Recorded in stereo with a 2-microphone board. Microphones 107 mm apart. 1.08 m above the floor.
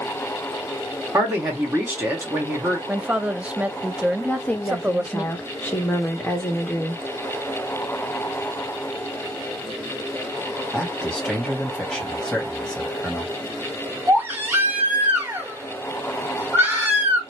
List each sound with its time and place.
1.1 s a man speaking: 20° right (ahead or behind), 1.5 m
2.9 s a woman speaking: 10° right (ahead or behind), 0.5 m
4.2 s a woman speaking: 15° left (ahead or behind), 1.1 m
10.7 s a man speaking: 5° left (ahead or behind), 1.5 m
14.1 s a baby crying: 20° right (ahead or behind), 1.2 m